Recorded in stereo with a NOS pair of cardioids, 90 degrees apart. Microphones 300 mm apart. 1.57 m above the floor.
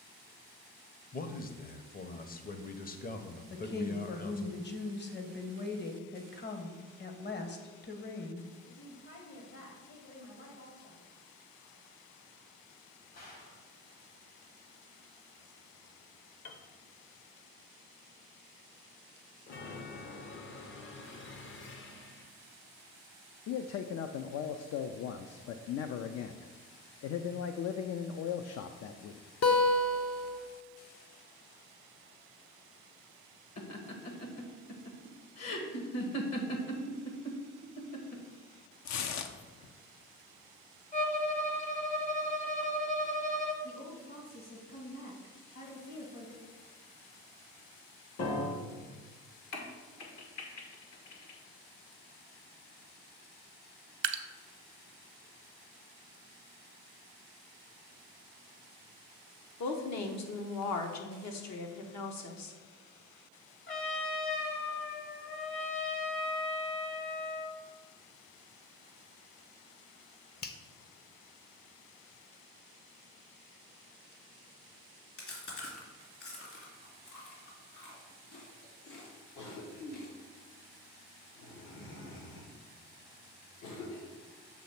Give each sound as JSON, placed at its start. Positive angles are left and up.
{"t": 1.1, "sound": "a man speaking", "azimuth_deg": 30, "distance_m": 0.8}
{"t": 3.5, "sound": "a woman speaking", "azimuth_deg": 40, "distance_m": 1.1}
{"t": 8.6, "sound": "a woman speaking", "azimuth_deg": 65, "distance_m": 3.0}
{"t": 13.1, "sound": "a gunshot", "azimuth_deg": 55, "distance_m": 2.0}
{"t": 16.4, "sound": "a piano", "azimuth_deg": 35, "distance_m": 0.9}
{"t": 19.5, "sound": "a chime", "azimuth_deg": 40, "distance_m": 0.8}
{"t": 23.5, "sound": "a man speaking", "azimuth_deg": 60, "distance_m": 0.5}
{"t": 29.4, "sound": "a guitar", "azimuth_deg": 55, "distance_m": 0.9}
{"t": 33.6, "sound": "laughter", "azimuth_deg": 60, "distance_m": 1.8}
{"t": 38.9, "sound": "tearing paper", "azimuth_deg": 65, "distance_m": 0.7}
{"t": 40.9, "sound": "a violin", "azimuth_deg": 25, "distance_m": 0.9}
{"t": 43.6, "sound": "a woman speaking", "azimuth_deg": 55, "distance_m": 2.5}
{"t": 48.2, "sound": "a piano", "azimuth_deg": 55, "distance_m": 1.5}
{"t": 49.5, "sound": "a crack", "azimuth_deg": 65, "distance_m": 1.5}
{"t": 54.0, "sound": "dripping", "azimuth_deg": -55, "distance_m": 0.6}
{"t": 59.6, "sound": "a woman speaking", "azimuth_deg": 65, "distance_m": 1.2}
{"t": 63.7, "sound": "a trumpet", "azimuth_deg": 45, "distance_m": 2.0}
{"t": 70.4, "sound": "a finger snap", "azimuth_deg": 35, "distance_m": 0.7}
{"t": 75.2, "sound": "chewing", "azimuth_deg": 50, "distance_m": 2.5}
{"t": 79.4, "sound": "a cough", "azimuth_deg": 70, "distance_m": 1.6}